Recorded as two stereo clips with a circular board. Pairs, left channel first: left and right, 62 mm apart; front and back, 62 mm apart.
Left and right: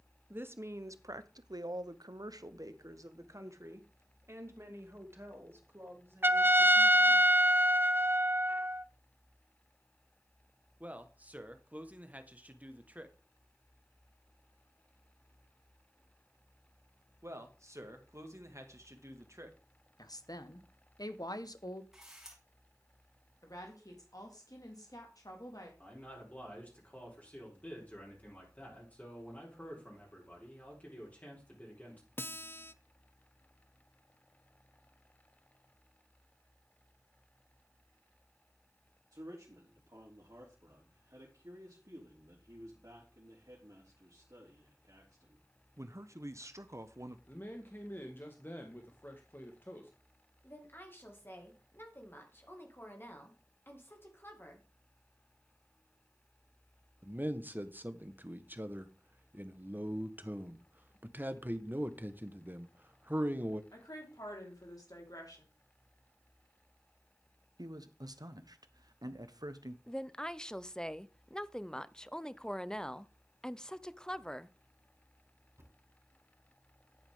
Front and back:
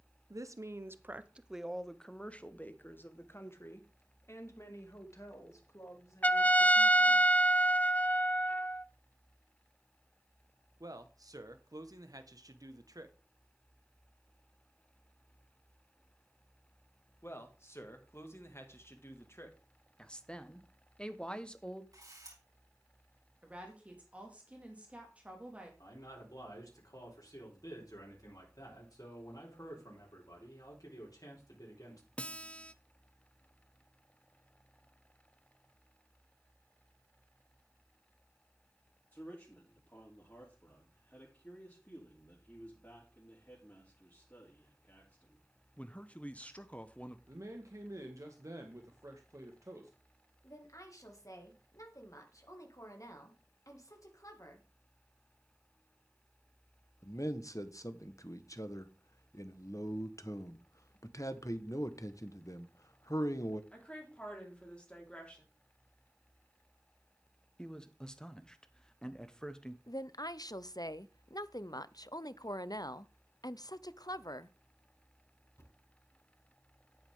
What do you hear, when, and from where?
0.3 s a woman speaking: 150° right, 0.9 m; by 7.2 s 35° right, 3.5 m
6.2 s a trumpet: 55° right, 0.5 m
10.8 s a man speaking: 155° right, 1.2 m
17.2 s a man speaking: 50° right, 1.8 m
20.0 s a woman speaking: 75° left, 1.1 m
21.9 s a camera shutter: 170° right, 4.5 m
23.4 s a woman speaking: 110° left, 2 m
25.8 s a man speaking: 25° left, 3.5 m
32.2 s a guitar: 60° left, 0.5 m
39.1 s a man speaking: 55° right, 3 m
45.8 s a man speaking: 65° right, 0.7 m
47.3 s a man speaking: 145° left, 1.4 m
50.4 s a woman speaking: 35° left, 1.9 m
57.0 s a man speaking: 30° right, 1.0 m
63.7 s a woman speaking: 75° left, 4 m
67.6 s a man speaking: 80° right, 1.0 m
69.9 s a woman speaking: 10° left, 0.5 m
75.6 s a thud: 45° right, 4.5 m